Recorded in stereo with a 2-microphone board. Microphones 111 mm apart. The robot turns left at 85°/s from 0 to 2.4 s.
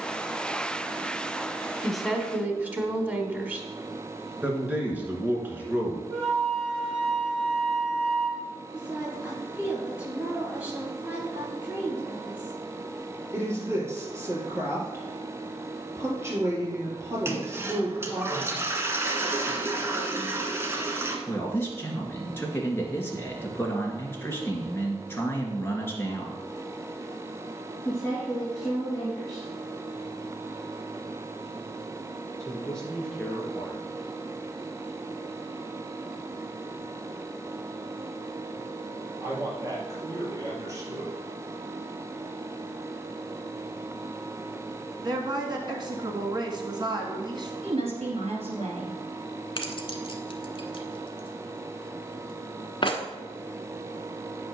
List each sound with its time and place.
1.8 s a woman speaking: 5° left (ahead or behind), 1.3 m; by 3.7 s 15° right (ahead or behind), 1.3 m
4.4 s a man speaking: 15° right (ahead or behind), 2.5 m
6.1 s a flute: 55° right (ahead or behind), 4 m
8.7 s a woman speaking: 15° right (ahead or behind), 4 m
13.3 s a woman speaking: 25° right (ahead or behind), 4 m
17.2 s a toilet flushing: 25° right (ahead or behind), 1.3 m
21.3 s a man speaking: 20° left (ahead or behind), 2 m
27.9 s a woman speaking: 5° left (ahead or behind), 3 m
32.4 s a man speaking: 5° left (ahead or behind), 2.5 m
39.2 s a man speaking: 30° right (ahead or behind), 3.5 m
45.0 s a woman speaking: 45° right (ahead or behind), 1.9 m
47.6 s a woman speaking: 70° right (ahead or behind), 3 m
49.6 s keys jangling: 50° left (ahead or behind), 1.1 m